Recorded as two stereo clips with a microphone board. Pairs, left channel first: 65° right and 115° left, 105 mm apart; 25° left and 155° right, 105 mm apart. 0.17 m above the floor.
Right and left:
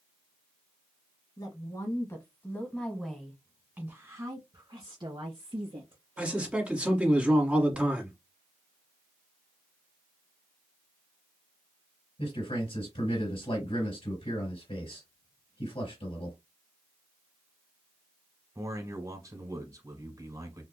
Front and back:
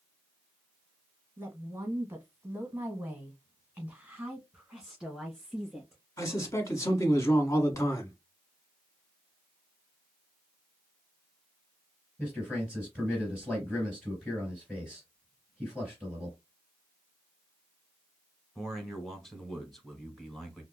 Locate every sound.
1.4 s a woman speaking: 95° right, 1.7 m; by 6.0 s 115° left, 2 m
6.2 s a man speaking: 45° left, 1.2 m
12.2 s a man speaking: 75° right, 3.5 m
18.6 s a man speaking: 110° left, 1.2 m